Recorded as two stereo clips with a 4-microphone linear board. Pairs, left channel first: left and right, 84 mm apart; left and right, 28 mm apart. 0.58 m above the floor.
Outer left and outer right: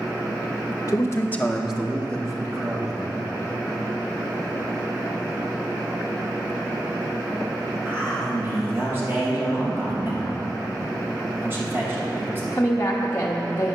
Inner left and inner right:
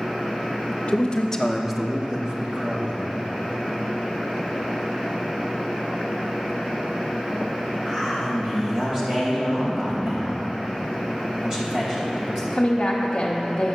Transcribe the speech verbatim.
Two or three times the little infant cried. That was Daddy and Mom by now. When she fetched it. Coming back again.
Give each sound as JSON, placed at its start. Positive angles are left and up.
{"t": 0.9, "sound": "a man speaking", "side_deg": 50, "distance_m": 1.2}
{"t": 7.8, "sound": "a man speaking", "side_deg": -30, "distance_m": 3.0}
{"t": 12.5, "sound": "a woman speaking", "side_deg": 30, "distance_m": 0.9}